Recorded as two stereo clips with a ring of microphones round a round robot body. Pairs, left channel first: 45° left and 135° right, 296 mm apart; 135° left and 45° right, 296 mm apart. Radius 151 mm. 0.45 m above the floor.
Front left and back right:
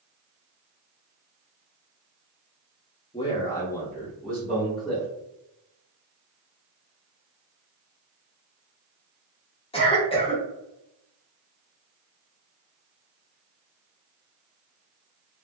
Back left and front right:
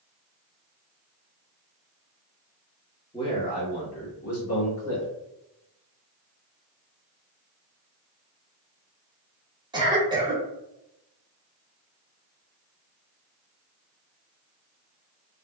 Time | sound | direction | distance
3.1 | a man speaking | 85° left | 0.9 m
9.7 | a cough | 5° left | 1.0 m